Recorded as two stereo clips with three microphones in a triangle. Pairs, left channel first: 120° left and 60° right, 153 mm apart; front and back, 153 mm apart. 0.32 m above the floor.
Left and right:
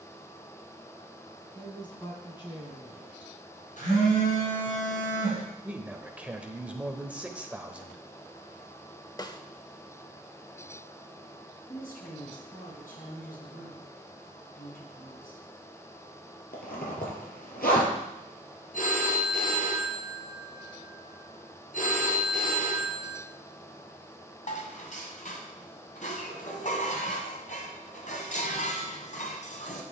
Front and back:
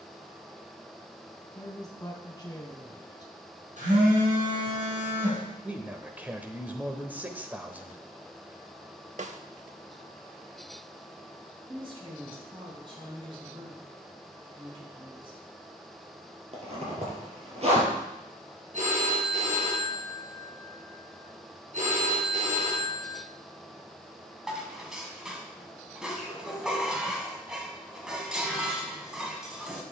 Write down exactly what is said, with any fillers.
Where's Doctor James? We never care to use more than six thousand. Mystery is how the challenges grew.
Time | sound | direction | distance
1.6 | a woman speaking | 65° left | 2.5 m
3.8 | a phone buzzing | 150° left | 4 m
5.6 | a man speaking | 125° right | 0.9 m
9.2 | a snare drum | 175° left | 0.6 m
11.7 | a woman speaking | 125° left | 3.5 m
16.5 | a zipper | 130° left | 3 m
18.7 | a phone ringing | 145° left | 3 m
24.5 | dishes clattering | 95° left | 1.6 m